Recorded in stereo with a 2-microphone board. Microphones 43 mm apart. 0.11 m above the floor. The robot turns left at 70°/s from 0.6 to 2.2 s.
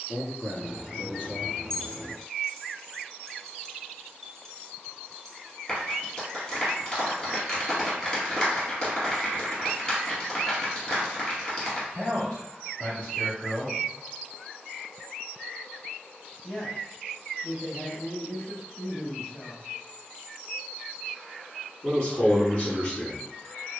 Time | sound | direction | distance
0.1 | a man speaking | 90° right | 1.8 m
1.7 | keys jangling | 20° left (ahead or behind) | 0.8 m
5.7 | a clap | 20° left (ahead or behind) | 1.5 m
11.9 | a man speaking | 35° left (ahead or behind) | 1.9 m
16.4 | a man speaking | 15° left (ahead or behind) | 1.4 m
21.8 | a man speaking | 25° left (ahead or behind) | 1.1 m